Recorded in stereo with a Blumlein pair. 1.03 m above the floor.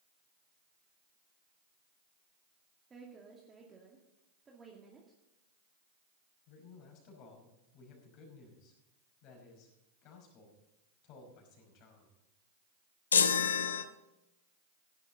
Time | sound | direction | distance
2.9 | a woman speaking | 15° right | 2.5 m
6.5 | a man speaking | 40° left | 5.5 m
13.1 | a chime | 70° left | 0.9 m